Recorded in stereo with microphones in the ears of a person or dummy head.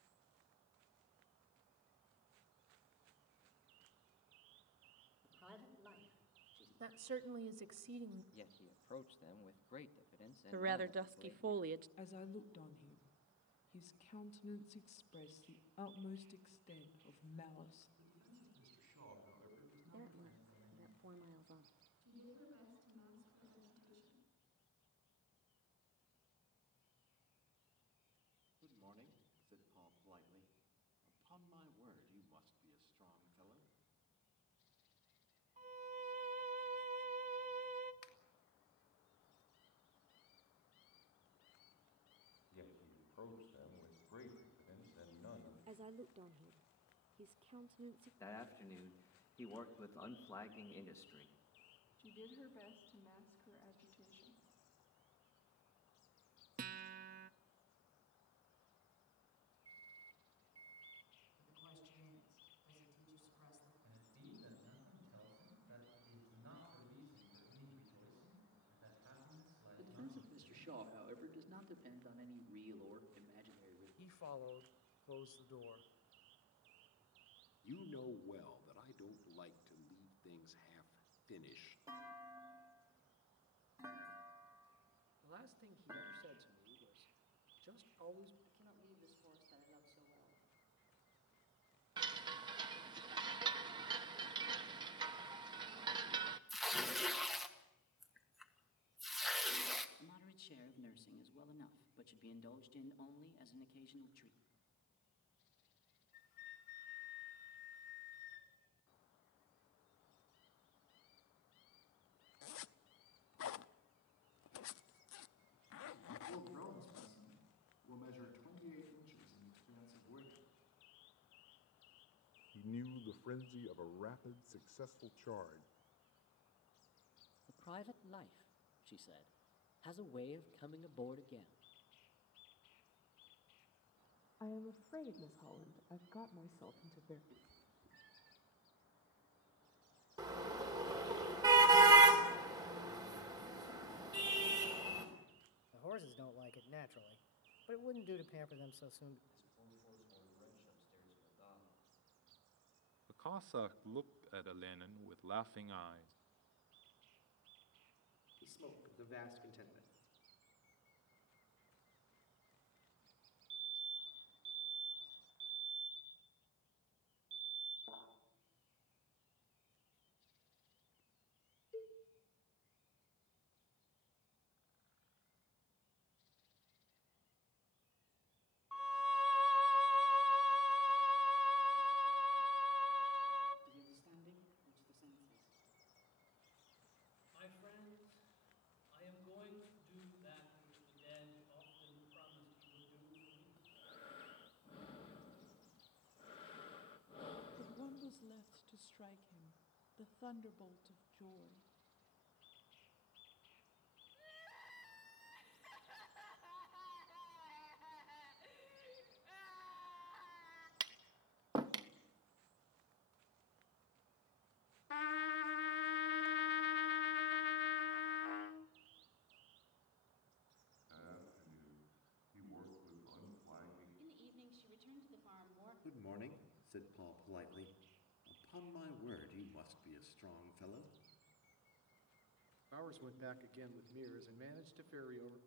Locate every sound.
5.2 s a man speaking: 5° right (ahead or behind), 6 m
6.8 s a woman speaking: 50° right (ahead or behind), 0.8 m
8.3 s a man speaking: 35° left (ahead or behind), 1.2 m
10.5 s a woman speaking: 45° right (ahead or behind), 0.6 m
12.0 s a woman speaking: 35° left (ahead or behind), 1.9 m
18.0 s a man speaking: 85° right, 6.5 m
19.9 s a woman speaking: 55° right (ahead or behind), 1.1 m
22.0 s a woman speaking: 85° right, 10 m
28.6 s a man speaking: 30° right (ahead or behind), 3 m
35.6 s a violin: 40° right (ahead or behind), 1.6 m
38.0 s a finger snap: 50° left (ahead or behind), 3 m
42.5 s a man speaking: 70° left (ahead or behind), 3 m
45.7 s a woman speaking: 30° right (ahead or behind), 0.6 m
48.2 s a man speaking: 10° left (ahead or behind), 2.5 m
52.0 s a woman speaking: 10° left (ahead or behind), 4.5 m
56.6 s a guitar: 45° right (ahead or behind), 0.6 m
59.6 s a microwave: 20° right (ahead or behind), 0.6 m
61.4 s a woman speaking: 75° left (ahead or behind), 8.5 m
63.8 s a man speaking: 85° right, 7.5 m
69.8 s a man speaking: 45° right (ahead or behind), 3.5 m
74.0 s a woman speaking: 85° left, 1.2 m
77.6 s a man speaking: 60° left (ahead or behind), 1.6 m
81.9 s a clunk: 15° right (ahead or behind), 2.5 m
85.2 s a man speaking: 55° right (ahead or behind), 2 m
88.5 s a woman speaking: 45° right (ahead or behind), 4 m
92.0 s a chime: 25° right (ahead or behind), 1.0 m
96.5 s tearing paper: 5° right (ahead or behind), 1.7 m
100.0 s a man speaking: 45° left (ahead or behind), 2 m
106.1 s a flute: 50° left (ahead or behind), 7 m
112.4 s a zipper: 70° left (ahead or behind), 0.6 m
116.1 s a man speaking: 80° left, 4.5 m
122.5 s a man speaking: 55° left (ahead or behind), 0.6 m
127.5 s a man speaking: 30° left (ahead or behind), 0.8 m
134.4 s a woman speaking: 15° left (ahead or behind), 1.2 m
137.3 s a cat meowing: 55° right (ahead or behind), 2.5 m
140.2 s a car horn: 25° right (ahead or behind), 4 m
145.7 s a man speaking: 55° left (ahead or behind), 0.7 m
149.3 s a man speaking: 30° left (ahead or behind), 8.5 m
153.1 s a man speaking: 65° right (ahead or behind), 0.5 m
158.4 s a man speaking: 60° left (ahead or behind), 3 m
163.5 s a fire alarm: 65° right (ahead or behind), 8.5 m
167.9 s a thud: 35° right (ahead or behind), 8.5 m
171.7 s a cowbell: 15° left (ahead or behind), 6 m
178.7 s a violin: 5° right (ahead or behind), 1.1 m
183.7 s a man speaking: 45° right (ahead or behind), 5 m
187.3 s a man speaking: 35° left (ahead or behind), 8.5 m
193.6 s breathing: 30° left (ahead or behind), 1.1 m
197.6 s a woman speaking: 30° left (ahead or behind), 0.9 m
204.1 s crying: centre (ahead or behind), 3.5 m
210.8 s tapping: 25° right (ahead or behind), 0.8 m
214.9 s a trumpet: 55° left (ahead or behind), 1.1 m
220.9 s a man speaking: 85° right, 5 m
224.0 s a woman speaking: 35° right (ahead or behind), 5.5 m
225.8 s a man speaking: 80° left, 3.5 m
232.7 s a man speaking: 70° right (ahead or behind), 1.8 m